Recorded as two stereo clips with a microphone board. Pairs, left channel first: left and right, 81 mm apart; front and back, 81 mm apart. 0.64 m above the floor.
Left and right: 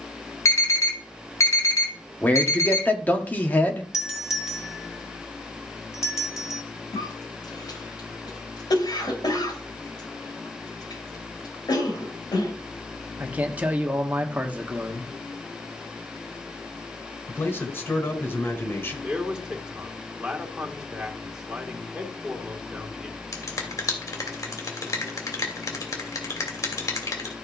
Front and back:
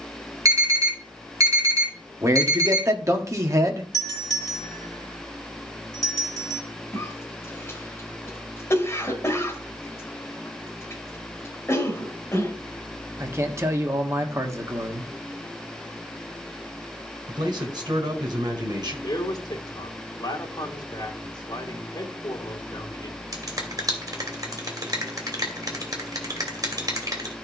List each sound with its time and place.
0.5 s an alarm: 135° left, 2.5 m
2.2 s a man speaking: 150° left, 1.5 m
3.9 s a doorbell: 10° right, 2 m
6.9 s a cough: 60° left, 2.5 m
13.2 s a man speaking: 150° right, 1.4 m
17.3 s a man speaking: 150° left, 2.5 m
19.0 s a man speaking: 10° right, 2 m
23.3 s a finger snap: 135° left, 2.5 m